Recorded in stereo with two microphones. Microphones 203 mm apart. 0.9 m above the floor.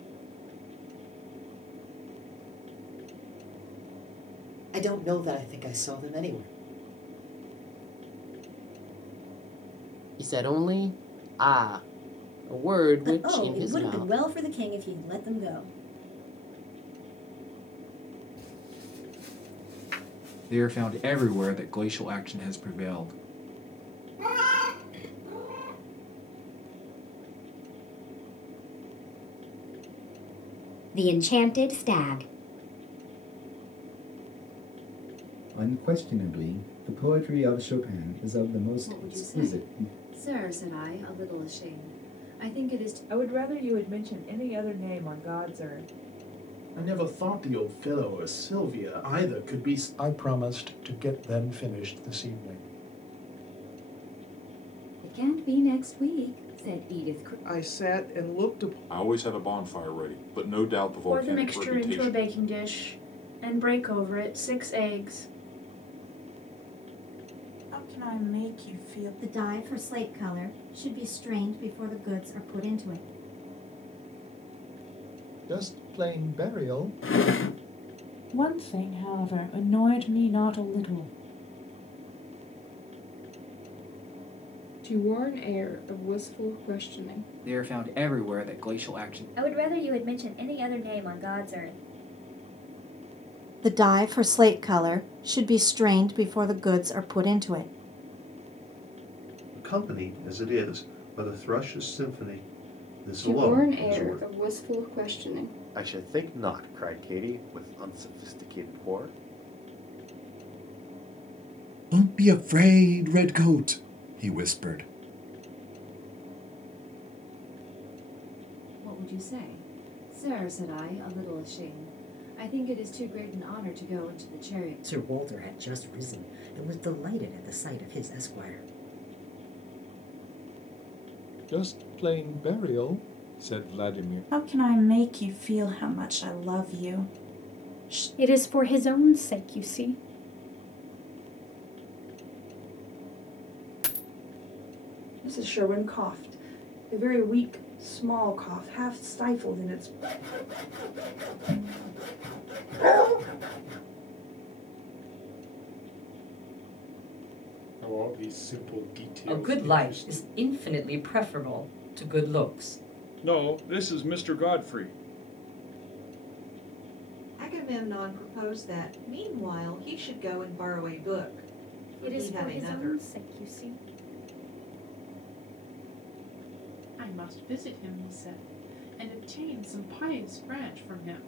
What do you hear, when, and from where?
4.7 s a man speaking: 35° right (ahead or behind), 1.5 m
10.2 s a woman speaking: 20° right (ahead or behind), 0.5 m
13.1 s a woman speaking: 70° right (ahead or behind), 1.4 m
18.4 s footsteps: 50° right (ahead or behind), 1.9 m; by 21.5 s 60° right (ahead or behind), 3.5 m
20.5 s a man speaking: 5° right (ahead or behind), 0.9 m
24.2 s a cat meowing: 40° right (ahead or behind), 1.0 m
30.9 s a woman speaking: 40° left (ahead or behind), 1.2 m
35.5 s a man speaking: 65° right (ahead or behind), 3.5 m
38.9 s a woman speaking: 85° right, 2.5 m
43.1 s a woman speaking: 60° right (ahead or behind), 3 m
46.8 s a man speaking: 55° right (ahead or behind), 1.7 m
50.0 s a man speaking: 5° right (ahead or behind), 1.4 m
55.0 s a woman speaking: 55° right (ahead or behind), 4 m
57.5 s a woman speaking: 50° left (ahead or behind), 1.0 m
58.9 s a man speaking: 25° left (ahead or behind), 1.5 m
61.1 s a woman speaking: 70° right (ahead or behind), 3 m
67.7 s a woman speaking: 80° right, 3 m
69.2 s a woman speaking: 70° right (ahead or behind), 3.5 m
75.5 s a man speaking: 20° right (ahead or behind), 1.3 m
77.0 s a drawer: 85° left, 0.6 m
78.3 s a woman speaking: 25° left (ahead or behind), 1.2 m
84.8 s a woman speaking: 55° left (ahead or behind), 1.2 m
87.5 s a man speaking: 10° right (ahead or behind), 1.1 m
89.4 s a woman speaking: 55° right (ahead or behind), 1.6 m
93.6 s a woman speaking: 20° right (ahead or behind), 0.6 m
99.5 s a man speaking: 80° right, 3 m
103.2 s a woman speaking: 80° right, 4.5 m
105.8 s a man speaking: 20° right (ahead or behind), 0.8 m
111.9 s a man speaking: 45° right (ahead or behind), 0.7 m
118.8 s a woman speaking: 70° right (ahead or behind), 2.5 m
124.8 s a man speaking: 65° right (ahead or behind), 1.1 m
131.5 s a man speaking: 30° left (ahead or behind), 0.6 m
134.3 s a woman speaking: 35° right (ahead or behind), 1.1 m
138.2 s a woman speaking: 35° left (ahead or behind), 0.8 m
143.8 s a dropped coin: centre (ahead or behind), 0.6 m
145.2 s a woman speaking: 60° right (ahead or behind), 3 m
150.0 s scissors: 65° right (ahead or behind), 3.5 m
152.8 s a dog barking: 60° right (ahead or behind), 4 m
157.8 s a man speaking: 45° right (ahead or behind), 2.5 m
159.3 s a man speaking: 60° right (ahead or behind), 1.7 m
163.2 s a man speaking: 70° left (ahead or behind), 0.8 m
167.4 s a woman speaking: 55° right (ahead or behind), 2.5 m
172.0 s a woman speaking: 60° right (ahead or behind), 3.5 m
177.0 s a woman speaking: 75° right (ahead or behind), 1.7 m